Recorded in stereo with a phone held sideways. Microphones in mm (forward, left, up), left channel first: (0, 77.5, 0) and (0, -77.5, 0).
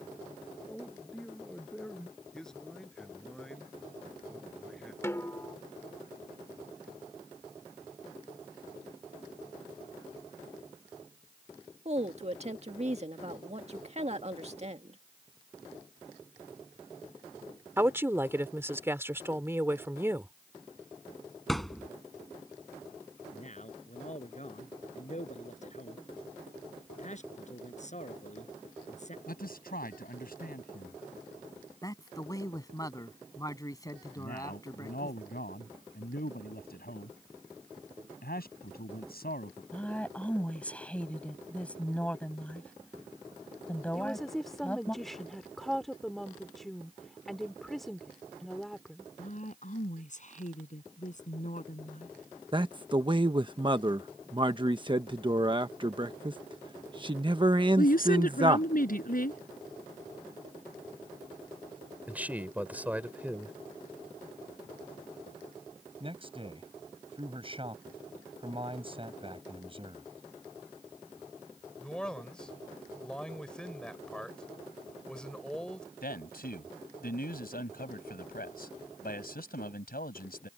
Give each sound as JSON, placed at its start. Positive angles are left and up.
{"t": 0.6, "sound": "a man speaking", "side_deg": 5}
{"t": 2.3, "sound": "a man speaking", "side_deg": 5}
{"t": 5.0, "sound": "a snare drum", "side_deg": 15}
{"t": 11.8, "sound": "a woman speaking", "side_deg": -45}
{"t": 17.8, "sound": "a woman speaking", "side_deg": -15}
{"t": 21.5, "sound": "a thud", "side_deg": 0}
{"t": 23.3, "sound": "a man speaking", "side_deg": 50}
{"t": 29.3, "sound": "a man speaking", "side_deg": 70}
{"t": 31.8, "sound": "a man speaking", "side_deg": 20}
{"t": 34.2, "sound": "a man speaking", "side_deg": 80}
{"t": 39.7, "sound": "a woman speaking", "side_deg": 10}
{"t": 44.0, "sound": "a woman speaking", "side_deg": 0}
{"t": 49.2, "sound": "a woman speaking", "side_deg": 50}
{"t": 52.5, "sound": "a man speaking", "side_deg": -35}
{"t": 57.8, "sound": "a woman speaking", "side_deg": 65}
{"t": 62.1, "sound": "a man speaking", "side_deg": -10}
{"t": 66.0, "sound": "a man speaking", "side_deg": -35}
{"t": 71.8, "sound": "a man speaking", "side_deg": 5}
{"t": 76.0, "sound": "a man speaking", "side_deg": 75}